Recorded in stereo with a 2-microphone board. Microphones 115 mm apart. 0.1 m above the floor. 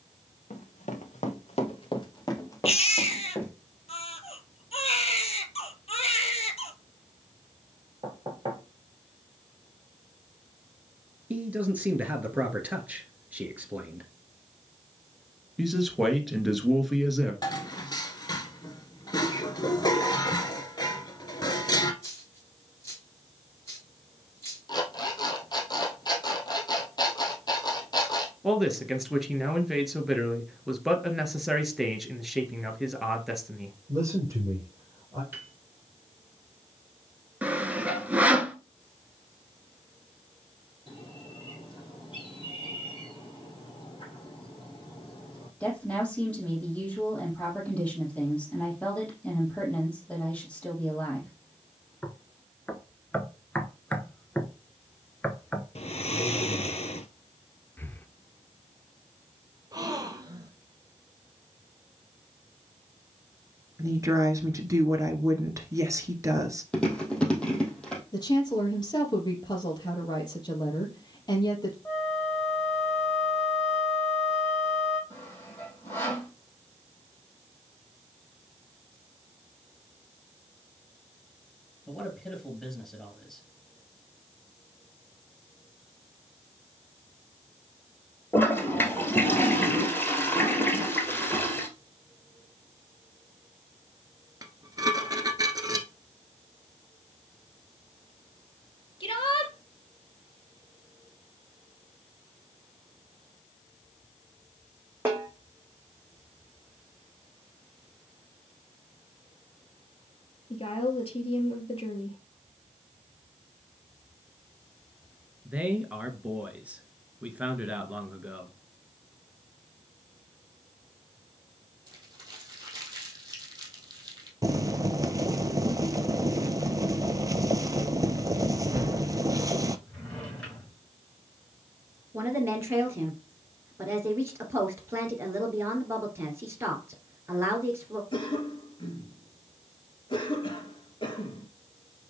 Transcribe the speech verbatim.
He doesn't seem to have the proper touch, she explained. He's as white and as wolfy as ever. All this, against which he now inveighed so bitterly, was but a necessary stage in the shaping of his odd destiny. Listen to me. I... Death now seemed to me the usual and proper condition of things, and I felt it an impertinence that I should still be alive. And he drives me to do what I wouldn't. Yes, he does. The Chancellor himself would be puzzled how to write such a letter, and yet the... But what a pitiful business it all is. Beguile the tedium of the journey. They are boys. We found it out long ago. One of the men trailed him, but as they reached a post planted a little beyond the bubble tents, he stopped, allowed the explorer...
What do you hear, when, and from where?
0.5 s running footsteps: 80° left, 1.5 m; by 3.5 s 15° left (ahead or behind), 3 m
2.6 s a baby crying: 60° left (ahead or behind), 0.9 m
8.0 s knocking: 40° right (ahead or behind), 1.8 m
11.3 s a man speaking: 10° right (ahead or behind), 1.4 m
15.6 s a man speaking: centre (ahead or behind), 1.3 m
17.4 s dishes clattering: 35° left (ahead or behind), 0.9 m
22.0 s a dropped coin: 25° left (ahead or behind), 3.5 m
24.7 s an alarm clock: 35° left (ahead or behind), 1.8 m
28.4 s a man speaking: centre (ahead or behind), 1.3 m
33.9 s a man speaking: 25° right (ahead or behind), 3.5 m
35.3 s a piano: 15° right (ahead or behind), 1.7 m
37.4 s sawing: 10° right (ahead or behind), 0.8 m
40.9 s a bird: 45° left (ahead or behind), 3 m
45.6 s a woman speaking: 15° left (ahead or behind), 3.5 m
52.0 s knocking: 10° left (ahead or behind), 0.9 m
55.8 s snoring: 60° left (ahead or behind), 0.7 m
57.8 s breathing: 20° left (ahead or behind), 0.5 m
59.7 s a gasp: 30° right (ahead or behind), 0.8 m
63.8 s a woman speaking: 25° right (ahead or behind), 1.3 m
66.7 s chewing: 10° left (ahead or behind), 2.5 m
68.1 s a woman speaking: 35° left (ahead or behind), 2.5 m
71.8 s a flute: 25° left (ahead or behind), 1.5 m
75.1 s sawing: 15° left (ahead or behind), 4 m
81.9 s a man speaking: centre (ahead or behind), 2.0 m
88.3 s a toilet flushing: 20° left (ahead or behind), 1.5 m
94.4 s dishes clattering: 30° right (ahead or behind), 1.1 m
99.0 s a shout: 45° left (ahead or behind), 2 m
105.0 s a snare drum: 15° right (ahead or behind), 2.5 m
110.5 s a woman speaking: 50° left (ahead or behind), 1.9 m
115.5 s a man speaking: 10° right (ahead or behind), 1.1 m
121.9 s crumpling: 35° right (ahead or behind), 1.6 m
124.4 s boiling: 30° right (ahead or behind), 0.5 m
129.9 s a drawer: 10° left (ahead or behind), 3 m
132.1 s a woman speaking: 20° right (ahead or behind), 2 m
138.1 s a cough: 45° left (ahead or behind), 2.5 m